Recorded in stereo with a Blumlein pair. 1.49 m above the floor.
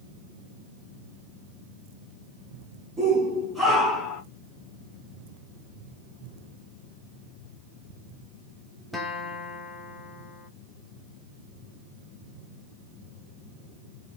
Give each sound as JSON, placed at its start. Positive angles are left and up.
{"t": 3.0, "sound": "a shout", "azimuth_deg": -10, "distance_m": 2.0}
{"t": 8.9, "sound": "a guitar", "azimuth_deg": 0, "distance_m": 0.9}